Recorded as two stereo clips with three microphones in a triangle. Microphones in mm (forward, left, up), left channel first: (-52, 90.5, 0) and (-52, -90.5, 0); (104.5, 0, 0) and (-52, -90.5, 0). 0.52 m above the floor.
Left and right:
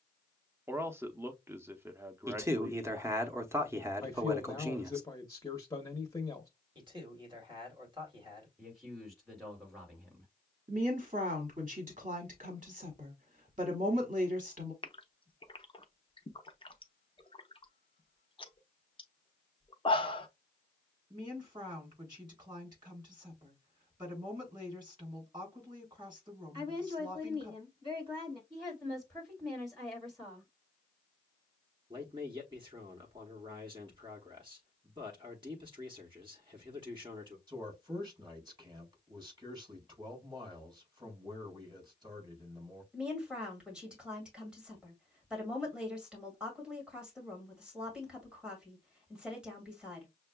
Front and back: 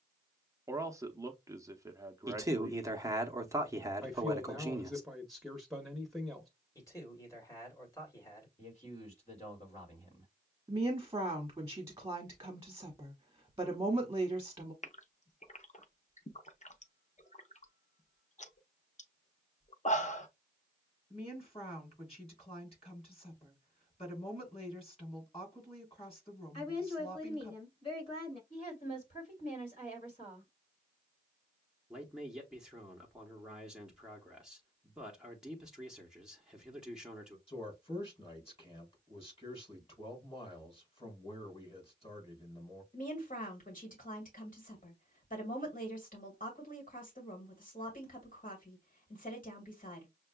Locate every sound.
0.7 s a man speaking: 135° right, 0.6 m
2.3 s a man speaking: 130° right, 0.8 m
4.0 s a man speaking: 120° left, 0.9 m
6.8 s a man speaking: 35° right, 2 m
8.6 s a man speaking: straight ahead, 1.9 m
10.7 s a woman speaking: 90° right, 1.2 m
14.8 s a gasp: 45° left, 0.6 m
21.1 s a woman speaking: 25° right, 3.5 m
26.5 s a woman speaking: 30° right, 4 m
28.5 s a woman speaking: straight ahead, 1.9 m
31.9 s a man speaking: 70° right, 1.0 m
37.5 s a man speaking: 25° right, 3.5 m
42.9 s a woman speaking: 5° right, 2 m